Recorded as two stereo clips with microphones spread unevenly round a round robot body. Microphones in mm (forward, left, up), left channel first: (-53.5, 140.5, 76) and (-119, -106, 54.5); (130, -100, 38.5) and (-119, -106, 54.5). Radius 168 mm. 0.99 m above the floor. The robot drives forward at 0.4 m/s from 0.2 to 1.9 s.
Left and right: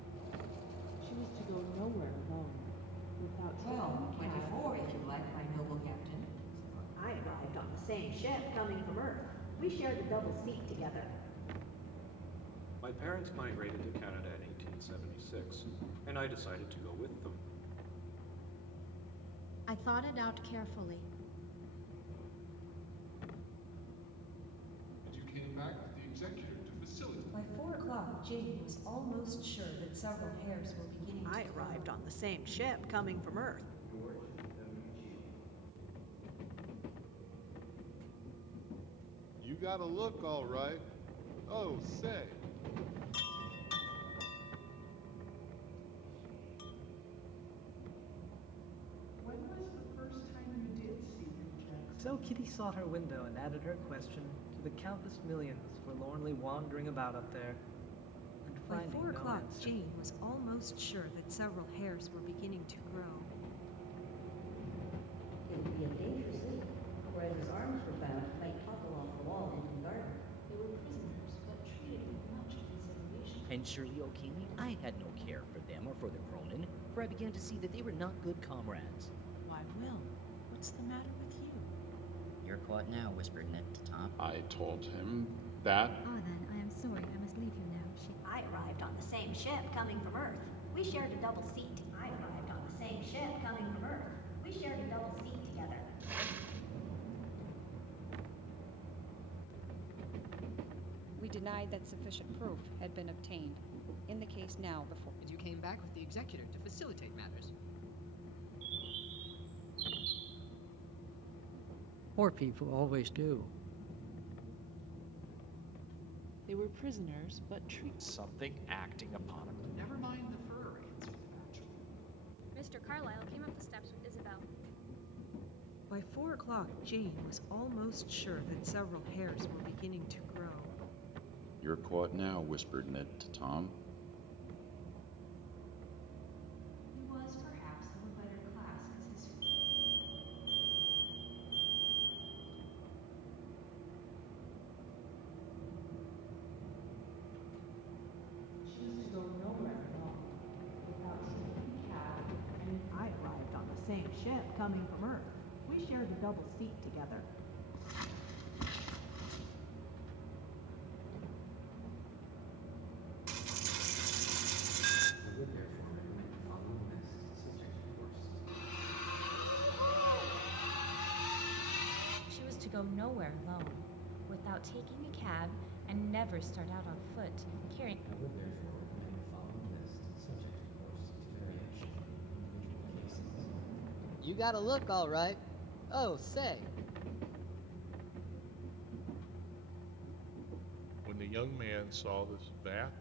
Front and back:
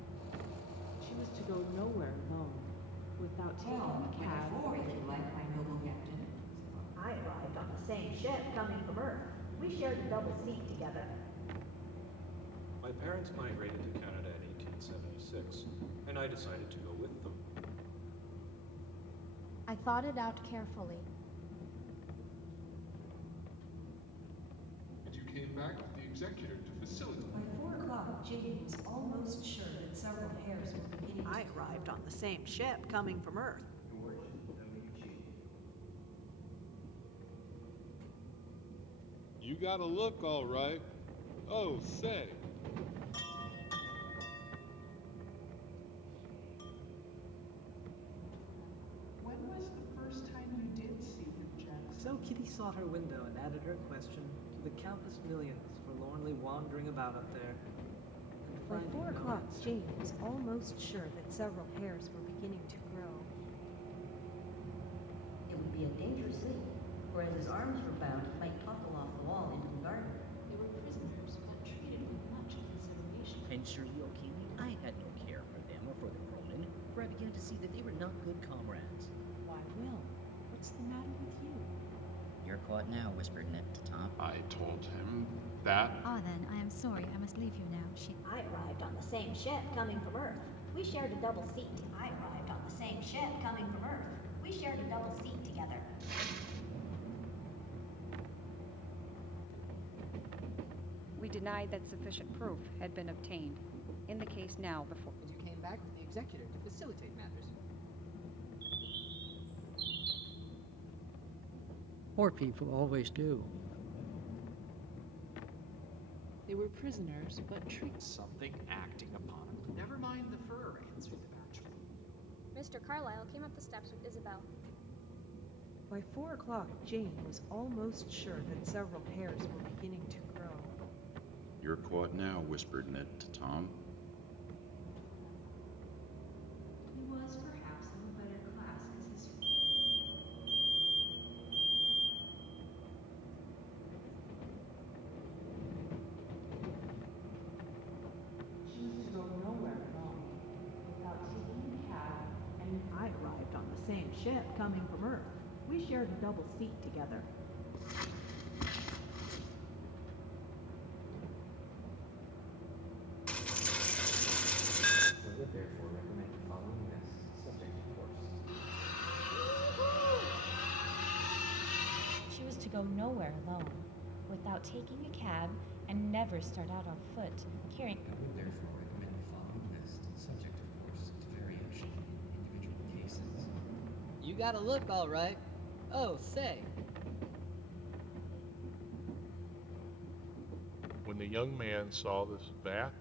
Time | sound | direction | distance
1.0 | a woman speaking | 5° left | 1.4 m
3.6 | a woman speaking | 145° left | 8 m
7.0 | a woman speaking | 130° left | 3 m
12.8 | a man speaking | 160° left | 3 m
19.7 | a woman speaking | 75° left | 1.0 m
25.1 | a man speaking | 45° left | 3.5 m
27.3 | a woman speaking | 145° left | 5.5 m
31.2 | a woman speaking | 150° right | 0.9 m
33.9 | a man speaking | 20° left | 5.5 m
39.4 | a man speaking | 45° right | 0.6 m
43.1 | a chime | 80° left | 1.2 m
49.2 | a woman speaking | 15° left | 5.5 m
52.0 | a man speaking | 160° left | 1.7 m
58.7 | a woman speaking | 85° left | 0.8 m
65.5 | a woman speaking | 10° left | 2.5 m
70.5 | a woman speaking | 30° left | 4 m
73.5 | a man speaking | 170° left | 0.8 m
79.5 | a woman speaking | 120° left | 0.8 m
82.5 | a man speaking | 140° right | 1.2 m
84.2 | a man speaking | 175° right | 1.5 m
86.0 | a woman speaking | 15° left | 0.5 m
88.2 | a woman speaking | 80° left | 2 m
91.9 | a woman speaking | 15° left | 5.5 m
96.0 | a whoosh | 170° left | 0.8 m
101.2 | a woman speaking | 95° right | 0.6 m
105.2 | a man speaking | 105° left | 0.7 m
108.6 | a bird | 135° right | 0.9 m
112.2 | a man speaking | 135° right | 0.5 m
116.5 | a woman speaking | 140° right | 0.8 m
118.0 | a man speaking | 165° left | 1.2 m
119.7 | a woman speaking | 35° left | 2.5 m
122.5 | a woman speaking | 100° right | 0.6 m
125.9 | a woman speaking | 95° left | 0.7 m
131.6 | a man speaking | 165° right | 1.0 m
136.9 | a woman speaking | 60° left | 8 m
139.4 | a fire alarm | 150° left | 8 m
148.7 | a woman speaking | 120° left | 5.5 m
152.9 | a woman speaking | 40° left | 0.7 m
157.7 | scissors | 40° left | 1.5 m
163.3 | a dropped coin | 85° right | 0.6 m
165.2 | a man speaking | 100° left | 3.5 m
168.5 | a splash | 50° left | 1.3 m
172.3 | a woman speaking | 120° right | 1.1 m
178.1 | a man speaking | 5° left | 5 m
184.2 | a man speaking | 140° left | 0.5 m
191.1 | a man speaking | 90° right | 0.7 m